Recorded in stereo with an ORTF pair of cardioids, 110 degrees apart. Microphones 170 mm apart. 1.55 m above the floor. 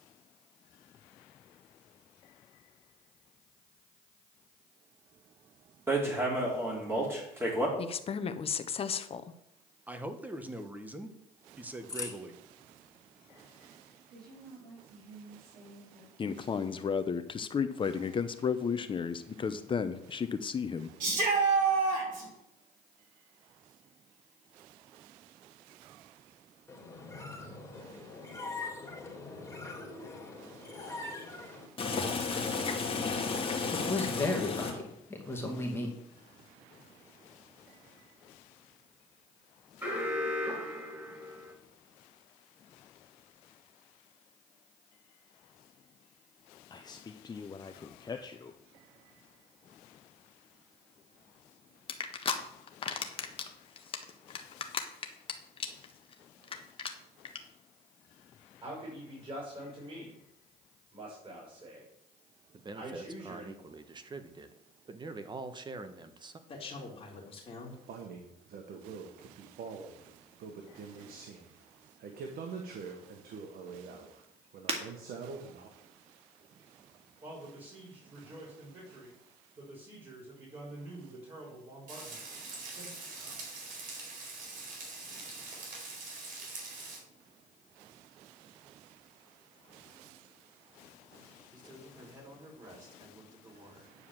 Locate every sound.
5.9 s hammering: 15° right, 3.5 m
7.8 s a woman speaking: 35° left, 1.0 m
9.9 s a man speaking: 10° right, 1.3 m
11.9 s a crack: 20° left, 3 m
14.1 s a woman speaking: 70° right, 4 m
16.2 s a man speaking: 30° left, 0.9 m
21.0 s a shout: 50° right, 6.5 m
26.7 s a squeak: 15° left, 3 m
31.8 s boiling: 35° left, 2 m
33.7 s a man speaking: 15° left, 2.5 m
39.8 s an alarm: 10° right, 4 m
46.7 s a man speaking: 25° left, 0.8 m
51.9 s crushing: 35° left, 1.3 m
58.6 s a man speaking: 30° right, 6 m
62.5 s a man speaking: 30° right, 1.2 m
66.5 s a man speaking: 35° left, 3 m
67.9 s a man speaking: 65° right, 1.5 m
74.7 s breaking glass: 40° right, 2 m
77.2 s a man speaking: 35° right, 4.5 m
81.9 s frying: 60° right, 4 m
91.5 s a man speaking: 25° right, 4.5 m